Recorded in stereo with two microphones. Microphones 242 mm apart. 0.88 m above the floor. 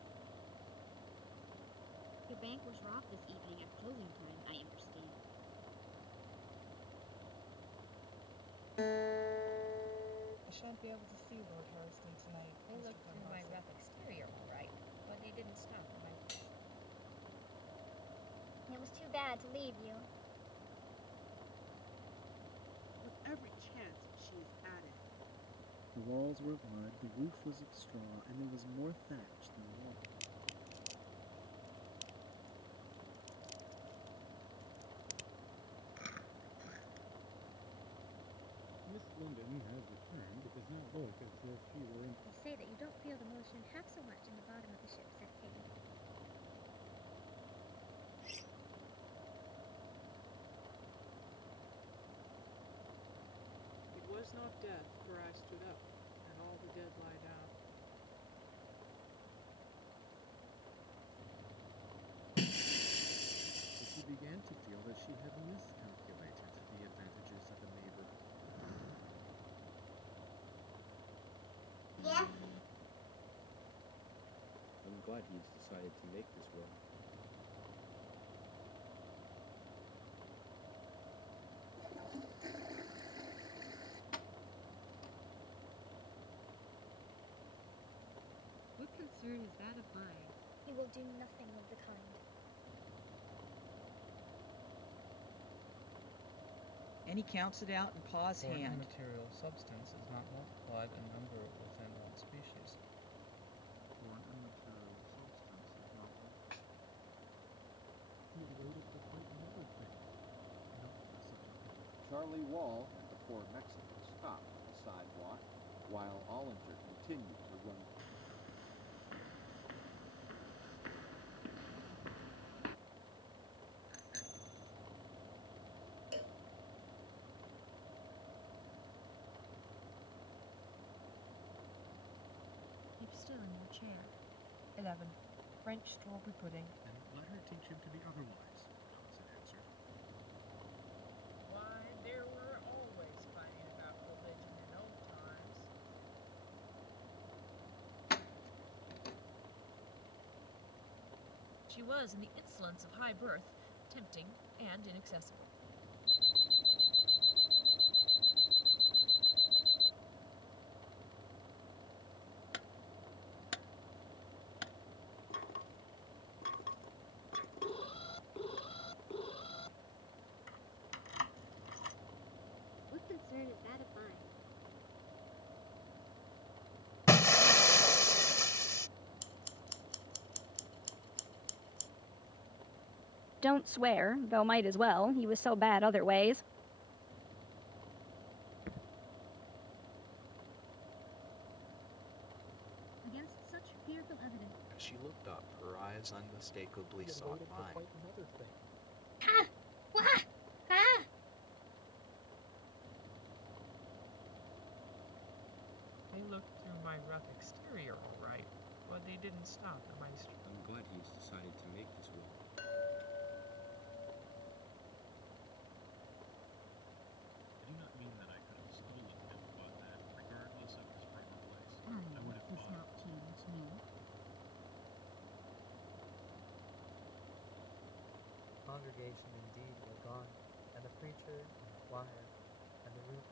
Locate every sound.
2.3 s a woman speaking: 25° right (ahead or behind)
8.8 s a guitar: 45° left (ahead or behind)
10.5 s a woman speaking: 25° right (ahead or behind)
12.7 s a woman speaking: 40° right (ahead or behind)
16.3 s cutlery clinking: 70° left (ahead or behind)
18.7 s a woman speaking: 5° right (ahead or behind)
23.0 s a woman speaking: 60° left (ahead or behind)
25.9 s a man speaking: 65° right (ahead or behind)
30.0 s a crack: 35° right (ahead or behind)
36.0 s chewing: 55° right (ahead or behind)
38.9 s a man speaking: 30° right (ahead or behind)
42.2 s a woman speaking: 5° left (ahead or behind)
48.2 s cutlery clinking: 30° right (ahead or behind)
54.0 s a woman speaking: 55° left (ahead or behind)
62.4 s breaking glass: 75° left (ahead or behind)
63.8 s a man speaking: 45° right (ahead or behind)
68.2 s a whoosh: 70° right (ahead or behind)
72.0 s a child speaking: 70° left (ahead or behind)
74.8 s a man speaking: 35° left (ahead or behind)
81.8 s a toilet flushing: 15° right (ahead or behind)
84.1 s keys jangling: 35° left (ahead or behind)
88.8 s a woman speaking: 40° right (ahead or behind)
90.7 s a woman speaking: 35° right (ahead or behind)
97.1 s a man speaking: 40° left (ahead or behind)
98.4 s a man speaking: 45° left (ahead or behind)
104.0 s a man speaking: 80° right
106.5 s a snare drum: 50° right (ahead or behind)
108.3 s a man speaking: 65° right (ahead or behind)
112.0 s a man speaking: 20° right (ahead or behind)
118.0 s footsteps: 60° right (ahead or behind); by 122.8 s 80° right
123.9 s a bicycle bell: 70° right (ahead or behind)
126.1 s a cowbell: 75° right (ahead or behind)
133.0 s a woman speaking: 80° right
134.8 s a woman speaking: 10° right (ahead or behind)
136.8 s a man speaking: 65° right (ahead or behind)
141.5 s a woman speaking: 60° left (ahead or behind)
148.1 s keys jangling: 40° left (ahead or behind)
151.7 s a woman speaking: 75° right (ahead or behind)
156.1 s an alarm clock: 45° left (ahead or behind)
162.5 s a clunk: 50° left (ahead or behind)
165.3 s knocking: 55° left (ahead or behind)
167.6 s an alarm: 25° left (ahead or behind)
170.5 s keys jangling: 60° left (ahead or behind)
172.9 s a woman speaking: 60° left (ahead or behind)
177.1 s breaking glass: 10° left (ahead or behind)
179.2 s scissors: 85° right
183.4 s a woman speaking: 5° right (ahead or behind)
188.7 s a thud: 50° right (ahead or behind)
193.0 s a woman speaking: 60° left (ahead or behind)
194.7 s a man speaking: centre (ahead or behind)
197.0 s a man speaking: 15° right (ahead or behind)
199.2 s a scream: 40° right (ahead or behind)
206.1 s a woman speaking: 80° right
210.4 s a man speaking: 45° left (ahead or behind)
212.6 s a chime: 55° left (ahead or behind)
217.6 s a man speaking: 80° right
221.8 s a woman speaking: 70° right (ahead or behind)
228.7 s a man speaking: 10° left (ahead or behind)